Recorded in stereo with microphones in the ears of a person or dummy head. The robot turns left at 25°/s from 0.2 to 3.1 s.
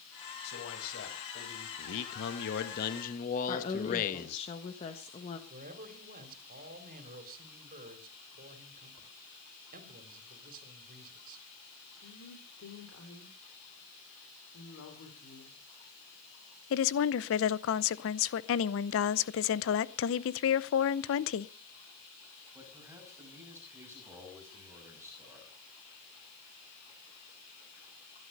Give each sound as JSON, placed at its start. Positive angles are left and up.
{"t": 0.4, "sound": "a man speaking", "azimuth_deg": 85, "distance_m": 6.0}
{"t": 1.8, "sound": "a man speaking", "azimuth_deg": 75, "distance_m": 1.4}
{"t": 3.5, "sound": "a woman speaking", "side_deg": 30, "distance_m": 1.3}
{"t": 5.5, "sound": "a man speaking", "side_deg": -45, "distance_m": 3.0}
{"t": 12.0, "sound": "a woman speaking", "side_deg": 80, "distance_m": 3.5}
{"t": 16.7, "sound": "a woman speaking", "side_deg": 60, "distance_m": 0.8}
{"t": 22.5, "sound": "a man speaking", "side_deg": -10, "distance_m": 6.5}